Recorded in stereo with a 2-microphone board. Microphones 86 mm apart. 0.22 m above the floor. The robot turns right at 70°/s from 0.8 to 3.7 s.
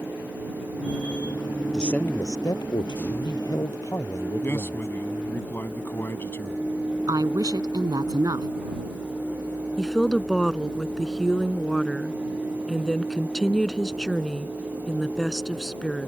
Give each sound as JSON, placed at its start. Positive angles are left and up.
{"t": 1.7, "sound": "a man speaking", "azimuth_deg": 5}
{"t": 4.4, "sound": "a man speaking", "side_deg": 30}
{"t": 7.1, "sound": "a woman speaking", "side_deg": -55}
{"t": 9.8, "sound": "a woman speaking", "side_deg": 5}